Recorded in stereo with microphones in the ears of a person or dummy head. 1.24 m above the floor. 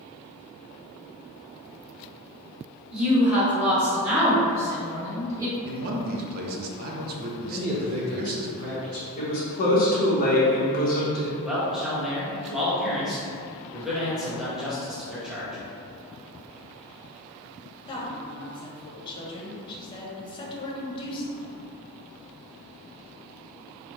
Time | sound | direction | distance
2.9 | a woman speaking | 5° right (ahead or behind) | 1.4 m
5.7 | a man speaking | 45° right (ahead or behind) | 0.5 m
7.5 | a man speaking | 40° right (ahead or behind) | 0.6 m
9.2 | a woman speaking | 45° left (ahead or behind) | 0.9 m
11.4 | a man speaking | 5° right (ahead or behind) | 0.9 m
17.9 | a woman speaking | 30° left (ahead or behind) | 1.1 m